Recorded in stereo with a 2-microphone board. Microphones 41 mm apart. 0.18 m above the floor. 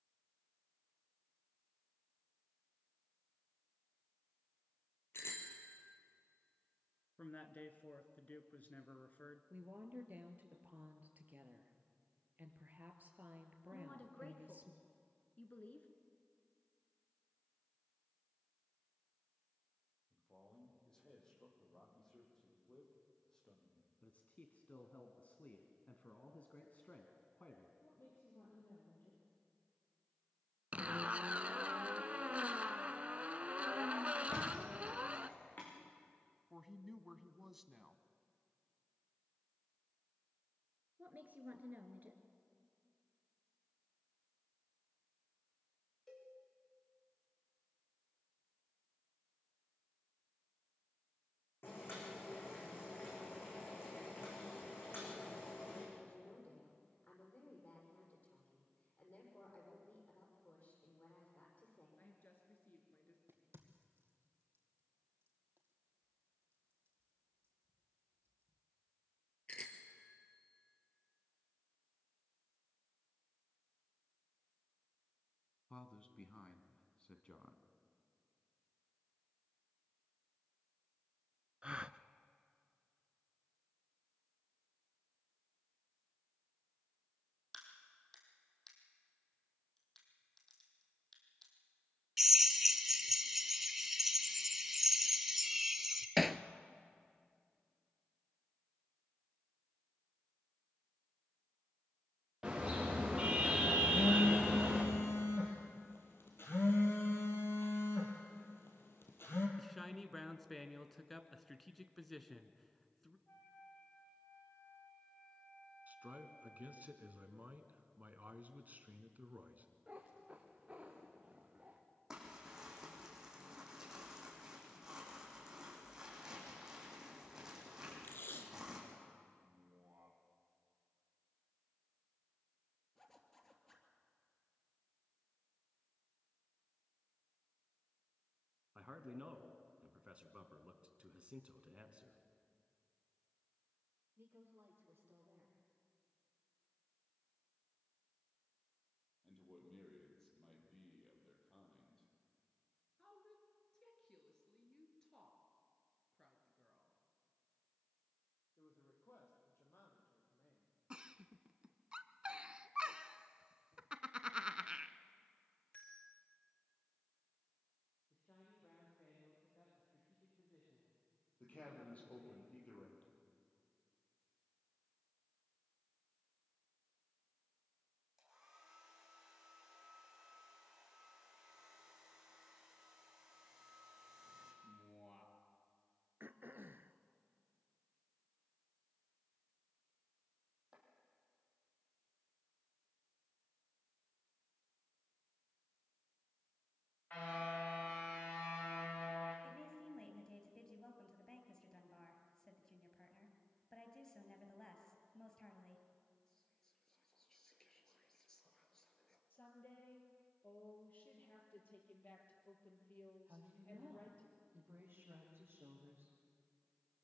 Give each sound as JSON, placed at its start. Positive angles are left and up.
{"t": 5.1, "sound": "a bicycle bell", "side_deg": 75, "distance_m": 3.5}
{"t": 7.2, "sound": "a man speaking", "side_deg": 40, "distance_m": 1.9}
{"t": 9.5, "sound": "a woman speaking", "side_deg": -40, "distance_m": 3.0}
{"t": 13.7, "sound": "a woman speaking", "side_deg": 40, "distance_m": 2.5}
{"t": 20.1, "sound": "a man speaking", "side_deg": 15, "distance_m": 6.5}
{"t": 24.0, "sound": "a man speaking", "side_deg": 40, "distance_m": 1.8}
{"t": 27.8, "sound": "a woman speaking", "side_deg": 55, "distance_m": 5.5}
{"t": 30.7, "sound": "a zipper", "side_deg": -35, "distance_m": 0.9}
{"t": 34.3, "sound": "a thud", "side_deg": 45, "distance_m": 7.0}
{"t": 36.5, "sound": "a woman speaking", "side_deg": -5, "distance_m": 1.1}
{"t": 41.0, "sound": "a woman speaking", "side_deg": -45, "distance_m": 3.0}
{"t": 46.1, "sound": "a cowbell", "side_deg": 10, "distance_m": 7.0}
{"t": 51.6, "sound": "boiling", "side_deg": 55, "distance_m": 7.5}
{"t": 56.0, "sound": "a woman speaking", "side_deg": 45, "distance_m": 8.0}
{"t": 62.0, "sound": "a woman speaking", "side_deg": 45, "distance_m": 3.0}
{"t": 63.3, "sound": "a crack", "side_deg": -65, "distance_m": 2.5}
{"t": 69.5, "sound": "a bicycle bell", "side_deg": 35, "distance_m": 2.5}
{"t": 75.7, "sound": "a man speaking", "side_deg": 25, "distance_m": 1.5}
{"t": 81.6, "sound": "a gasp", "side_deg": -25, "distance_m": 0.5}
{"t": 87.5, "sound": "a crack", "side_deg": 15, "distance_m": 4.0}
{"t": 92.2, "sound": "a drill", "side_deg": -5, "distance_m": 1.2}
{"t": 96.2, "sound": "hammering", "side_deg": 0, "distance_m": 0.7}
{"t": 102.4, "sound": "a car horn", "side_deg": -15, "distance_m": 9.5}
{"t": 103.8, "sound": "a phone buzzing", "side_deg": 70, "distance_m": 3.0}
{"t": 109.6, "sound": "a man speaking", "side_deg": 5, "distance_m": 1.6}
{"t": 113.3, "sound": "a flute", "side_deg": 60, "distance_m": 5.0}
{"t": 115.9, "sound": "a man speaking", "side_deg": -40, "distance_m": 1.9}
{"t": 119.9, "sound": "a cat meowing", "side_deg": -25, "distance_m": 5.0}
{"t": 122.1, "sound": "crumpling", "side_deg": -15, "distance_m": 7.0}
{"t": 128.0, "sound": "tape being pulled", "side_deg": 60, "distance_m": 1.7}
{"t": 129.4, "sound": "a man speaking", "side_deg": -75, "distance_m": 6.5}
{"t": 132.9, "sound": "a zipper", "side_deg": 15, "distance_m": 3.0}
{"t": 138.8, "sound": "a man speaking", "side_deg": -30, "distance_m": 2.0}
{"t": 144.2, "sound": "a woman speaking", "side_deg": -55, "distance_m": 7.0}
{"t": 149.2, "sound": "a man speaking", "side_deg": 10, "distance_m": 5.5}
{"t": 153.0, "sound": "a woman speaking", "side_deg": 15, "distance_m": 3.5}
{"t": 158.6, "sound": "a man speaking", "side_deg": 75, "distance_m": 5.5}
{"t": 160.9, "sound": "a giggle", "side_deg": -25, "distance_m": 0.8}
{"t": 165.7, "sound": "a bell", "side_deg": 40, "distance_m": 4.0}
{"t": 168.1, "sound": "a man speaking", "side_deg": 55, "distance_m": 7.0}
{"t": 171.4, "sound": "a man speaking", "side_deg": 35, "distance_m": 6.0}
{"t": 178.2, "sound": "a hair dryer", "side_deg": -10, "distance_m": 5.5}
{"t": 184.6, "sound": "a man speaking", "side_deg": 30, "distance_m": 3.5}
{"t": 186.2, "sound": "throat clearing", "side_deg": -55, "distance_m": 0.9}
{"t": 190.7, "sound": "chopping", "side_deg": -25, "distance_m": 5.5}
{"t": 197.1, "sound": "a car horn", "side_deg": 40, "distance_m": 7.5}
{"t": 199.4, "sound": "a woman speaking", "side_deg": 15, "distance_m": 4.0}
{"t": 206.3, "sound": "whispering", "side_deg": 15, "distance_m": 3.0}
{"t": 209.3, "sound": "a woman speaking", "side_deg": 45, "distance_m": 5.5}
{"t": 213.2, "sound": "a woman speaking", "side_deg": -55, "distance_m": 6.0}